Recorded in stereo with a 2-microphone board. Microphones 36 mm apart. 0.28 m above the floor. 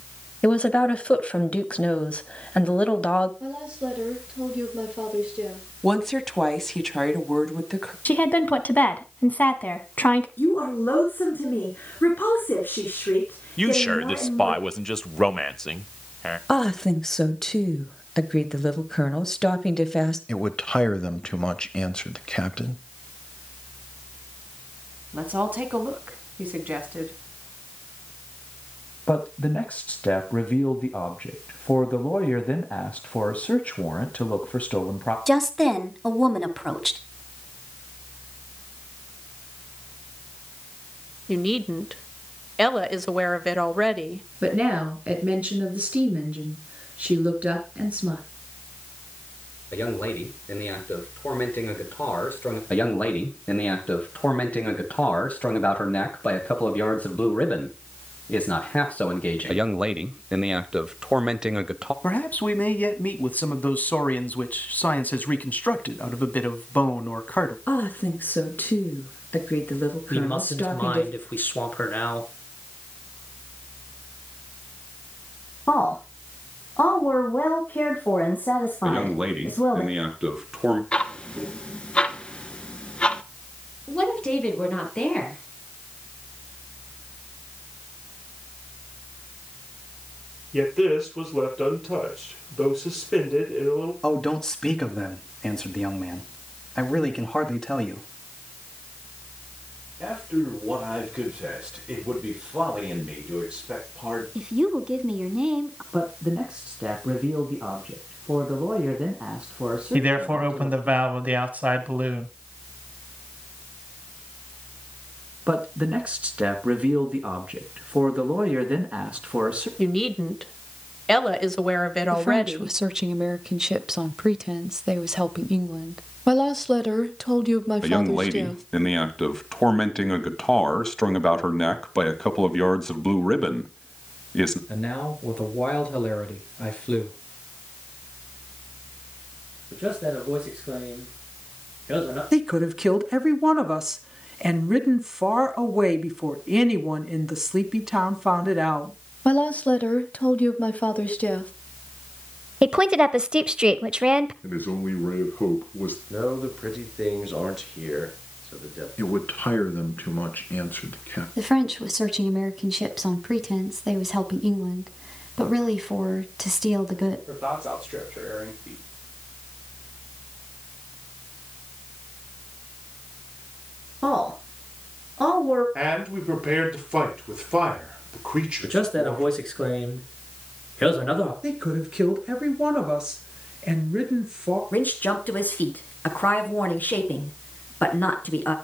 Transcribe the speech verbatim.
It was about a foot from Duke's nose, and the little dog... My last letter told you of my father's death. Once or twice he tried a word with the... She had been put to bed, and sat there, trying to... You are loathsome to me, repulsive, she shrieked. You sure this spy wasn't just romancing? Huh? I think so, too, agreed the little colonel, stopping to fast... It would tire them too much, answered the captain. Let's all take a look, he suggested. But the next step revealed the object, for the lawyer then asked for a search warrant to look for stolen property. Just then, a woman approached. You needn't. Ella is aware of it already. But now, at mention of the steam engine, she looked up and smiled. A young lady in the act of tormenting a guitar strung a young lady in the act of tormenting a guitar strung about her neck by a couple of yards of blue ribbon is not half so engaging. A young lady in the act of tormenting a guitar. Perhaps we may yet meet with some of those saurians which science has reconstructed out of a bit of bone or cartilage. I think so too, agreed the little colonel. We mustn't mind if we swamp her now. All. All were well cared for and satisfied. A young lady as well in the act of torm... What if David were not there? Yet this was left untouched, though suspended in a little... Oh, don't speak of them, answered the young man. I really can hardly tell you. After what I've confessed, it would be folly in me to expect pardon. If you will give me your name... But the next step revealed the object, for the lawyer then asked for a... He therefore opened the valve of the outside balloon. But the next step revealed the object, for the lawyer then asked for a... You needn't. Ella is aware of it the already. The French was searching American ships on pretense they was helping England. My last letter told you of my a father's death. A young lady death. in the act of tormenting a guitar strung about her neck by a couple of yards of blue ribbon is... And now, with a wild hilarity, I flew. But just then a voice exclaimed, They could have killed every one of us and ridden far away before anyone in the sleepy town found it out. My last letter told you of my father's death. It pointed up a steep street which ran... And his only ray of hope was... No, the pretty things aren't here, said the devil. It would tire them too much, answered the captain. The French was searching American ships on pretense they was helping England, but really for to steal the good. Her thoughts outstripped her erring feet. All. All were... And we prepared to fight with fire the creatures. But just then a voice exclaimed, Here's another. They could have killed every one of us and ridden far... Wrench jumped to his feet, a cry of warning shaping, but not to be uttered.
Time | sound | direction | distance
0.4 | a woman speaking | 35° left (ahead or behind) | 1.6 m
3.4 | a woman speaking | 30° right (ahead or behind) | 6.5 m
5.8 | a woman speaking | 5° left (ahead or behind) | 1.9 m
8.1 | a woman speaking | 50° left (ahead or behind) | 2.0 m
10.4 | a woman speaking | 70° left (ahead or behind) | 4 m
13.6 | a man speaking | 10° left (ahead or behind) | 0.9 m
16.5 | a woman speaking | 10° left (ahead or behind) | 1.2 m
20.3 | a man speaking | 20° left (ahead or behind) | 1.0 m
25.1 | a woman speaking | 55° right (ahead or behind) | 3 m
29.1 | a man speaking | 45° left (ahead or behind) | 1.6 m
35.3 | a woman speaking | 5° left (ahead or behind) | 2.0 m
41.3 | a woman speaking | centre (ahead or behind) | 0.9 m
44.4 | a woman speaking | 45° right (ahead or behind) | 5 m
49.7 | a man speaking | 70° left (ahead or behind) | 5.5 m
52.7 | a man speaking | 45° left (ahead or behind) | 2 m
59.5 | a man speaking | 25° right (ahead or behind) | 0.9 m
62.0 | a man speaking | 50° left (ahead or behind) | 1.9 m
67.7 | a woman speaking | 65° left (ahead or behind) | 4.5 m
70.1 | a man speaking | 60° left (ahead or behind) | 3 m
75.7 | a woman speaking | 55° left (ahead or behind) | 3 m
78.8 | a man speaking | 20° right (ahead or behind) | 3.5 m
80.9 | ticking | 30° left (ahead or behind) | 1.1 m
83.9 | a woman speaking | 20° left (ahead or behind) | 5.5 m
90.5 | a man speaking | centre (ahead or behind) | 9 m
94.0 | a man speaking | 15° left (ahead or behind) | 1.7 m
100.0 | a man speaking | 30° right (ahead or behind) | 8 m
104.3 | a woman speaking | 25° right (ahead or behind) | 2 m
105.9 | a man speaking | 30° right (ahead or behind) | 2.5 m
109.9 | a man speaking | 50° right (ahead or behind) | 2.5 m
115.5 | a man speaking | 35° right (ahead or behind) | 3.5 m
119.8 | a woman speaking | 5° left (ahead or behind) | 1.5 m
122.1 | a woman speaking | 15° right (ahead or behind) | 0.9 m
126.3 | a woman speaking | 5° left (ahead or behind) | 1.1 m
127.8 | a man speaking | 10° left (ahead or behind) | 1.6 m
134.7 | a man speaking | 30° left (ahead or behind) | 4 m
139.7 | a man speaking | 20° right (ahead or behind) | 4.5 m
142.3 | a woman speaking | 10° right (ahead or behind) | 1.9 m
149.2 | a woman speaking | 40° left (ahead or behind) | 1.5 m
152.6 | a woman speaking | 30° right (ahead or behind) | 1.0 m
154.4 | a man speaking | 60° left (ahead or behind) | 3.5 m
156.1 | a man speaking | 5° right (ahead or behind) | 4.5 m
159.0 | a man speaking | 65° left (ahead or behind) | 3 m
161.4 | a woman speaking | 10° right (ahead or behind) | 2.5 m
167.3 | a man speaking | 30° right (ahead or behind) | 6.5 m
174.0 | a woman speaking | 10° right (ahead or behind) | 5.5 m
175.8 | a man speaking | 30° right (ahead or behind) | 6.5 m
178.6 | a man speaking | 15° left (ahead or behind) | 4.5 m
181.4 | a woman speaking | 20° right (ahead or behind) | 4.5 m
184.7 | a woman speaking | 55° left (ahead or behind) | 3.5 m